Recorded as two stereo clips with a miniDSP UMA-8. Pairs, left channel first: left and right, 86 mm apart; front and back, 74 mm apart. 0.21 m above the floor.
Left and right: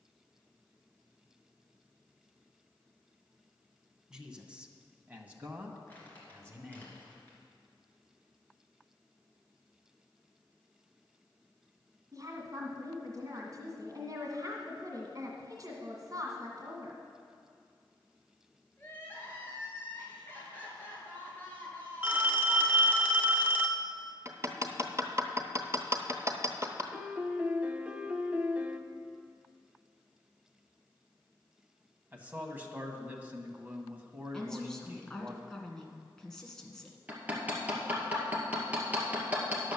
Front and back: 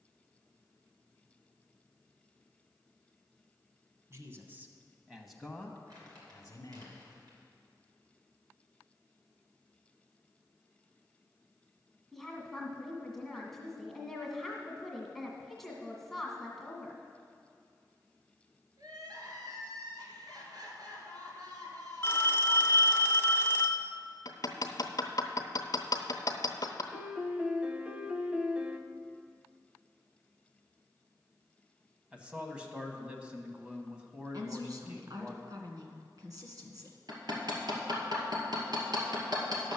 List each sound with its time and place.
4.1 s a man speaking: 165° right, 1.3 m; by 6.9 s 25° right, 1.5 m
5.9 s crumpling: 160° left, 3 m
12.1 s a woman speaking: 85° right, 1.9 m
18.8 s crying: 155° left, 2.5 m
22.0 s a phone ringing: 35° right, 0.7 m
24.2 s hammering: 30° right, 1.0 m
26.9 s a piano: 135° right, 0.6 m
32.1 s a man speaking: 125° right, 1.2 m
34.3 s a woman speaking: 175° left, 1.7 m
37.1 s hammering: 160° right, 2 m